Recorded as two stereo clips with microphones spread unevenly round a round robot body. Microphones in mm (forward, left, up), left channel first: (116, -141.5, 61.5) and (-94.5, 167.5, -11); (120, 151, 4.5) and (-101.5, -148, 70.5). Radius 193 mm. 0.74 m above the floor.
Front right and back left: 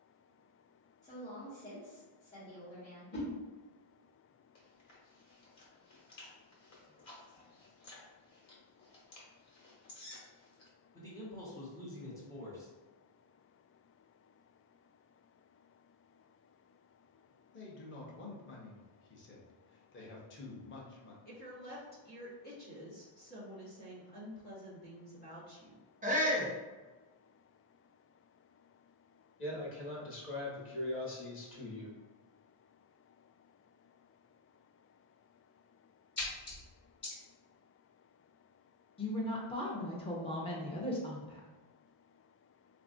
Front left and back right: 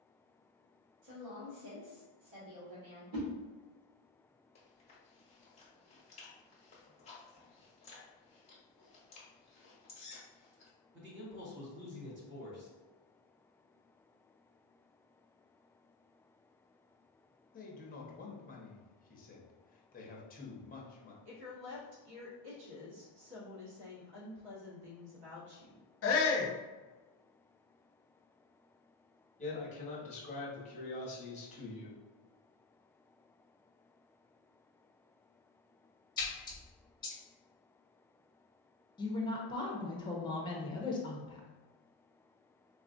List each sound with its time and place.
1.0 s a woman speaking: 140° right, 1.2 m
3.1 s a whoosh: 120° right, 1.9 m
4.5 s chewing: 10° right, 1.1 m
10.9 s a man speaking: 155° right, 1.1 m
17.5 s a man speaking: 5° left, 0.8 m
21.2 s a woman speaking: 125° right, 1.5 m
26.0 s a shout: 75° left, 0.7 m
29.4 s a man speaking: straight ahead, 1.2 m
36.2 s a splash: 10° right, 1.3 m
39.0 s a woman speaking: 25° left, 0.7 m